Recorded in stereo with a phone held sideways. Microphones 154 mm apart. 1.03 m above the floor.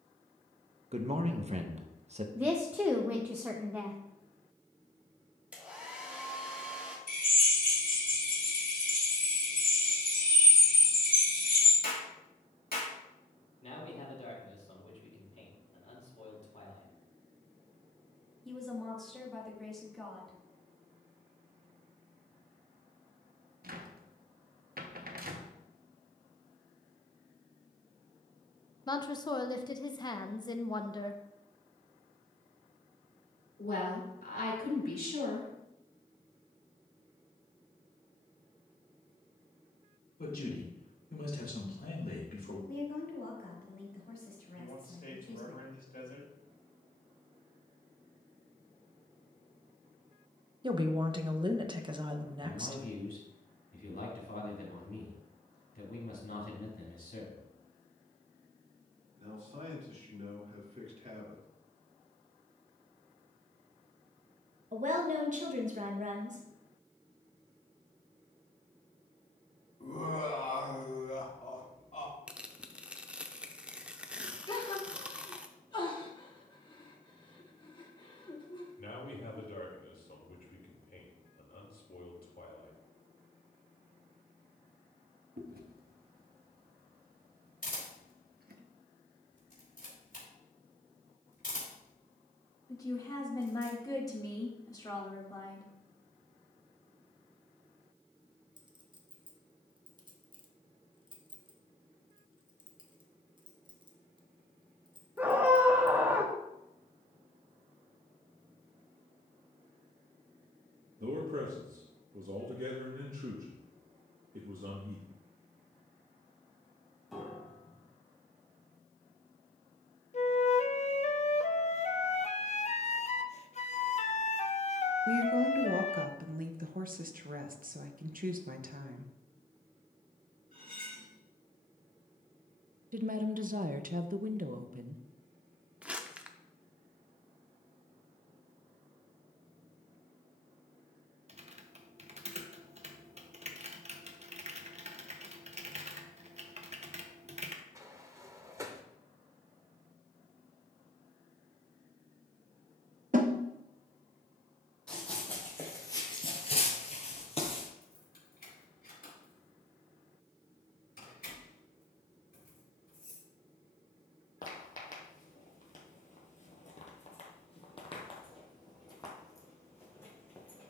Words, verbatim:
Good morning, friend, said... This too went to certain death. Now we have a darkness on which we can paint an unspoiled twilight. He was a monster by the grace of God. Montresor lifted his hands in wonder. Well, I couldn't be sure. But Judy, we must have some plan laid before... We are going to walk up and lead the horses to rest. You want to stay forever in this desert? You'll be wanting a lunatic asylum next. My views, if you like to follow them on me, that we must not admit them as certain. Now scientists, you know, have fixed habit. A well-known children's rhyme runs. Now we have a darkness on which we can paint an unspoiled twilight. But you has been mighty good to me, Estralla replied. Though her presence was altogether an intrusion, it was unheeded. We are going to walk up and leave the horses to rest so I can choose my time. Did Madame desire to have the window open?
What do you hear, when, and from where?
0.9 s a man speaking: 45° right (ahead or behind), 0.8 m
2.4 s a woman speaking: 10° right (ahead or behind), 0.7 m
5.5 s a hair dryer: 10° right (ahead or behind), 1.5 m
7.1 s a drill: 75° left (ahead or behind), 4 m
11.8 s a clap: 80° left, 2 m
13.6 s a man speaking: 45° left (ahead or behind), 2.5 m
18.4 s a woman speaking: centre (ahead or behind), 1.7 m
23.6 s a cupboard door: 70° right (ahead or behind), 0.8 m
28.9 s a woman speaking: 25° left (ahead or behind), 0.6 m
33.6 s a woman speaking: 75° left (ahead or behind), 3 m
40.2 s a man speaking: 80° left, 3 m
42.7 s a woman speaking: 80° left, 3.5 m
44.5 s a man speaking: 70° left (ahead or behind), 4.5 m
50.6 s a woman speaking: 30° right (ahead or behind), 0.9 m
52.4 s a man speaking: 80° left, 3.5 m
59.2 s a man speaking: 45° right (ahead or behind), 2.5 m
64.7 s a woman speaking: 55° right (ahead or behind), 0.9 m
69.8 s laughter: 50° left (ahead or behind), 1.9 m
72.3 s tearing paper: 10° right (ahead or behind), 0.6 m
74.5 s a gasp: 30° left (ahead or behind), 1.2 m
78.8 s a man speaking: 70° left (ahead or behind), 2 m
85.4 s chewing: 80° right, 1.0 m
87.6 s a camera shutter: 65° left (ahead or behind), 3 m
92.7 s a woman speaking: 25° left (ahead or behind), 1.9 m
98.6 s a clink: 30° right (ahead or behind), 1.1 m
105.2 s a scream: 10° right (ahead or behind), 1.2 m
111.0 s a man speaking: 60° right (ahead or behind), 1.1 m
117.1 s a piano: centre (ahead or behind), 2.5 m
120.1 s a flute: 45° left (ahead or behind), 0.5 m
125.1 s a woman speaking: 65° right (ahead or behind), 0.7 m
130.5 s cutlery clinking: 60° right (ahead or behind), 1.7 m
132.9 s a woman speaking: 60° right (ahead or behind), 0.6 m
135.8 s crumpling: 10° right (ahead or behind), 0.6 m
141.3 s typing on a keyboard: 45° right (ahead or behind), 0.8 m
147.8 s a sliding door: 20° right (ahead or behind), 0.7 m
153.1 s a snare drum: 60° right (ahead or behind), 0.7 m
154.9 s running footsteps: 5° left (ahead or behind), 3 m; by 157.7 s 35° left (ahead or behind), 2 m
157.8 s keys jangling: 80° left, 3 m
164.4 s footsteps: 60° left (ahead or behind), 2 m; by 170.7 s 10° left (ahead or behind), 3 m